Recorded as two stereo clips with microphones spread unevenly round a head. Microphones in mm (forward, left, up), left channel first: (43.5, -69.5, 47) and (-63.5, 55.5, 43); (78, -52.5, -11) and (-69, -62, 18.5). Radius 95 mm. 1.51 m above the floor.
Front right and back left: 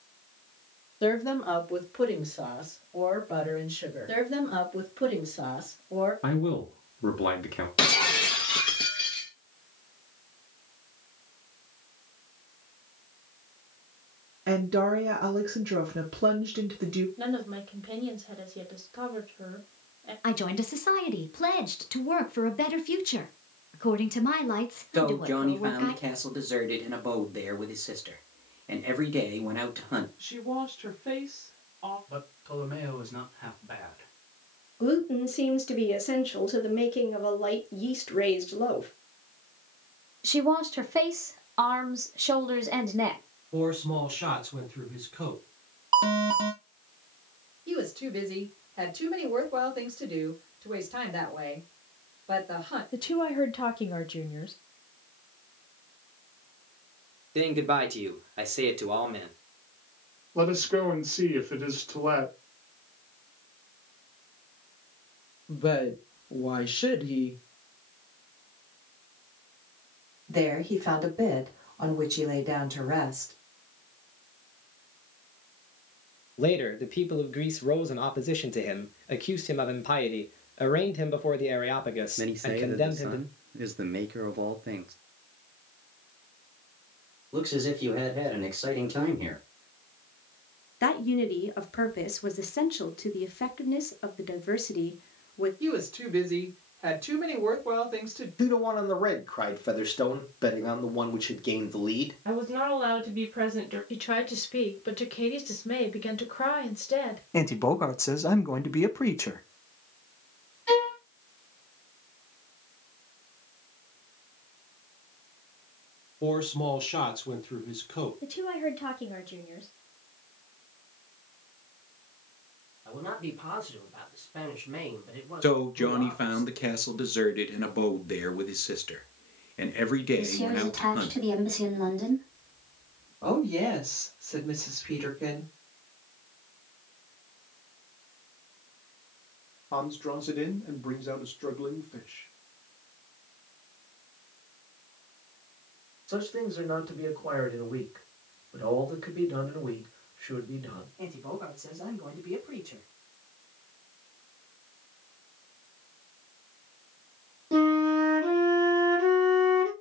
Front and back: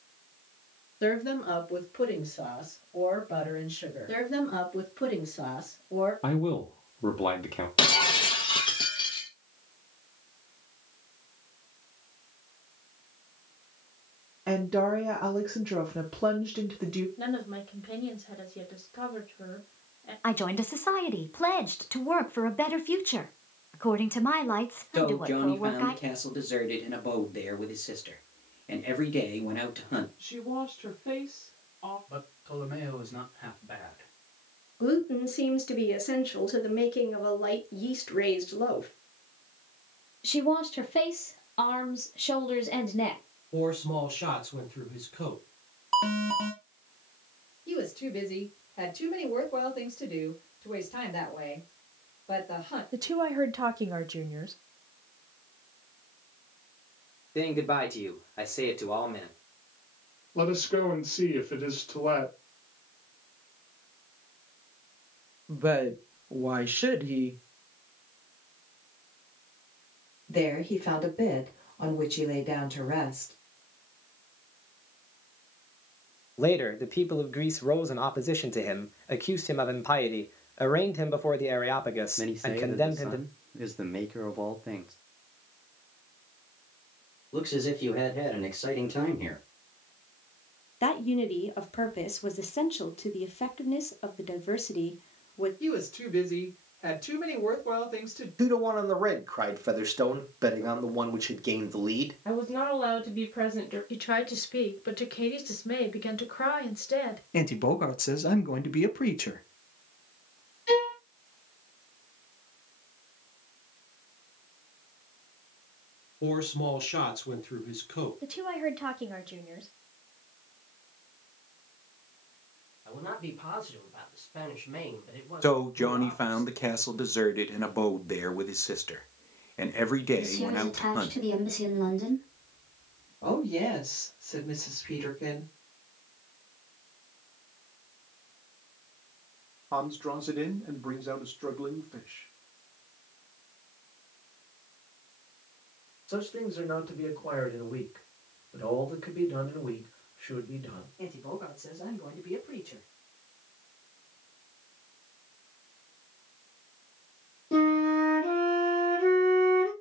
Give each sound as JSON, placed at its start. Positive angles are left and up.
{"t": 1.0, "sound": "a woman speaking", "azimuth_deg": 10, "distance_m": 0.8}
{"t": 4.1, "sound": "a woman speaking", "azimuth_deg": 80, "distance_m": 3.0}
{"t": 6.2, "sound": "a man speaking", "azimuth_deg": -55, "distance_m": 0.8}
{"t": 7.8, "sound": "breaking glass", "azimuth_deg": -35, "distance_m": 0.7}
{"t": 14.5, "sound": "a woman speaking", "azimuth_deg": 105, "distance_m": 0.6}
{"t": 17.2, "sound": "a woman speaking", "azimuth_deg": 65, "distance_m": 1.6}
{"t": 20.2, "sound": "a woman speaking", "azimuth_deg": -75, "distance_m": 0.7}
{"t": 24.9, "sound": "a man speaking", "azimuth_deg": 55, "distance_m": 1.1}
{"t": 30.2, "sound": "a woman speaking", "azimuth_deg": 65, "distance_m": 1.8}
{"t": 32.1, "sound": "a man speaking", "azimuth_deg": 65, "distance_m": 4.0}
{"t": 34.8, "sound": "a woman speaking", "azimuth_deg": 0, "distance_m": 0.9}
{"t": 40.2, "sound": "a woman speaking", "azimuth_deg": 60, "distance_m": 0.9}
{"t": 43.5, "sound": "a man speaking", "azimuth_deg": 50, "distance_m": 3.0}
{"t": 45.9, "sound": "an alarm", "azimuth_deg": 80, "distance_m": 0.8}
{"t": 47.7, "sound": "a woman speaking", "azimuth_deg": 70, "distance_m": 1.9}
{"t": 52.9, "sound": "a woman speaking", "azimuth_deg": -110, "distance_m": 0.6}
{"t": 57.4, "sound": "a man speaking", "azimuth_deg": 80, "distance_m": 1.0}
{"t": 60.4, "sound": "a man speaking", "azimuth_deg": 60, "distance_m": 1.6}
{"t": 65.5, "sound": "a woman speaking", "azimuth_deg": -105, "distance_m": 0.8}
{"t": 70.3, "sound": "a woman speaking", "azimuth_deg": 65, "distance_m": 2.5}
{"t": 76.4, "sound": "a man speaking", "azimuth_deg": -75, "distance_m": 0.5}
{"t": 82.2, "sound": "a man speaking", "azimuth_deg": 105, "distance_m": 0.5}
{"t": 87.3, "sound": "a man speaking", "azimuth_deg": 60, "distance_m": 2.5}
{"t": 90.8, "sound": "a woman speaking", "azimuth_deg": -30, "distance_m": 0.8}
{"t": 95.6, "sound": "a woman speaking", "azimuth_deg": 55, "distance_m": 2.5}
{"t": 98.4, "sound": "a man speaking", "azimuth_deg": -115, "distance_m": 1.1}
{"t": 102.2, "sound": "a woman speaking", "azimuth_deg": 90, "distance_m": 1.1}
{"t": 103.9, "sound": "a woman speaking", "azimuth_deg": 0, "distance_m": 1.0}
{"t": 107.3, "sound": "a man speaking", "azimuth_deg": 25, "distance_m": 0.5}
{"t": 110.7, "sound": "a violin", "azimuth_deg": 30, "distance_m": 1.9}
{"t": 116.2, "sound": "a man speaking", "azimuth_deg": 15, "distance_m": 1.0}
{"t": 118.2, "sound": "a woman speaking", "azimuth_deg": -95, "distance_m": 1.4}
{"t": 122.8, "sound": "a man speaking", "azimuth_deg": 55, "distance_m": 3.0}
{"t": 125.4, "sound": "a man speaking", "azimuth_deg": -70, "distance_m": 0.7}
{"t": 130.2, "sound": "a woman speaking", "azimuth_deg": 55, "distance_m": 4.0}
{"t": 133.2, "sound": "a woman speaking", "azimuth_deg": 50, "distance_m": 2.5}
{"t": 139.7, "sound": "a man speaking", "azimuth_deg": -95, "distance_m": 1.0}
{"t": 146.1, "sound": "a man speaking", "azimuth_deg": 65, "distance_m": 2.5}
{"t": 151.0, "sound": "a man speaking", "azimuth_deg": 65, "distance_m": 2.5}
{"t": 157.5, "sound": "a flute", "azimuth_deg": 65, "distance_m": 1.9}